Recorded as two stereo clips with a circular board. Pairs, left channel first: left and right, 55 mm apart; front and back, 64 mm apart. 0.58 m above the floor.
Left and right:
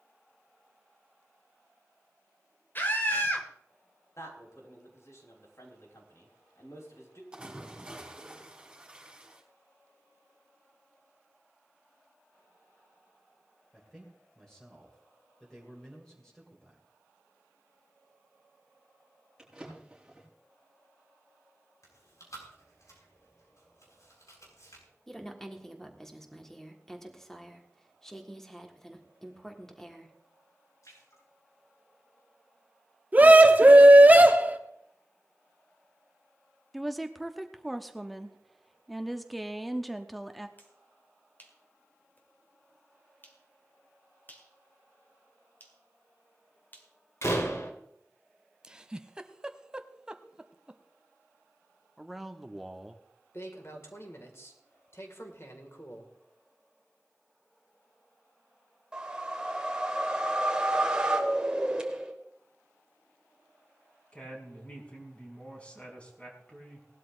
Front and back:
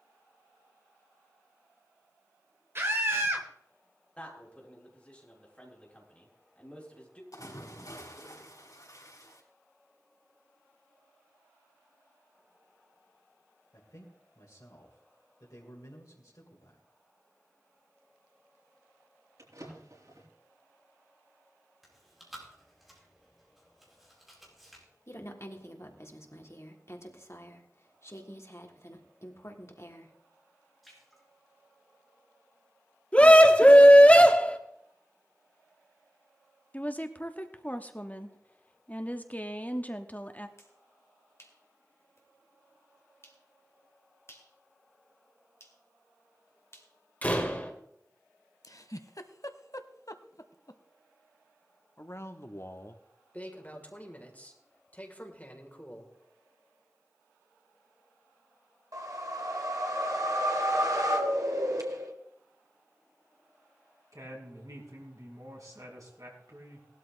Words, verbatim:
That will put him in the position of the friend of the company, and most of his du- I think, myself, that they were minnows and stickleback. You don't know anything about business, my dear, answered the sire, shaking his head with an important air. She was a perfect horsewoman, and as gay and gentle as... Around the wall. Bake about twenty minutes. Take from pan and cool. Can anything be more satisfactory?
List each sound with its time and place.
2.8 s a scream: 135° left, 2.5 m
4.2 s a man speaking: 70° left, 4 m
7.3 s a splash: 20° right, 4 m
13.7 s a man speaking: 10° left, 2.5 m
19.4 s a drawer: 175° right, 6.5 m
21.8 s chewing: 90° left, 4 m
25.1 s a woman speaking: 10° left, 1.7 m
30.8 s a splash: 90° left, 5 m
33.1 s a scream: 55° right, 1.2 m
36.7 s a woman speaking: straight ahead, 0.9 m
40.6 s a finger snap: 35° left, 1.9 m
47.2 s a door slam: 60° left, 1.8 m
48.6 s a giggle: 15° right, 0.7 m
52.0 s a man speaking: 5° right, 0.8 m
53.3 s a man speaking: 60° left, 2.5 m
58.9 s a whoosh: 165° right, 1.7 m
64.1 s a woman speaking: 155° left, 4 m